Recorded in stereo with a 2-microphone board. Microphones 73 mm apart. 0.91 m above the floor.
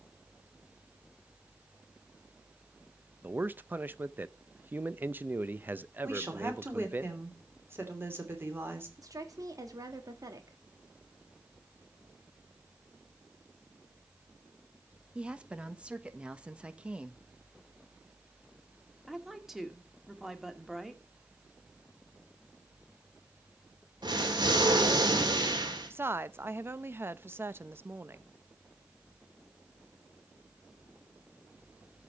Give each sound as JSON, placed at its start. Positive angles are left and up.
{"t": 3.2, "sound": "a man speaking", "side_deg": -25, "distance_m": 0.6}
{"t": 6.0, "sound": "a woman speaking", "side_deg": -30, "distance_m": 2.5}
{"t": 9.0, "sound": "a woman speaking", "side_deg": -50, "distance_m": 2.0}
{"t": 15.2, "sound": "a woman speaking", "side_deg": -15, "distance_m": 1.1}
{"t": 19.1, "sound": "a woman speaking", "side_deg": -5, "distance_m": 1.7}
{"t": 24.0, "sound": "an explosion", "side_deg": -80, "distance_m": 3.0}
{"t": 25.9, "sound": "a woman speaking", "side_deg": -30, "distance_m": 0.5}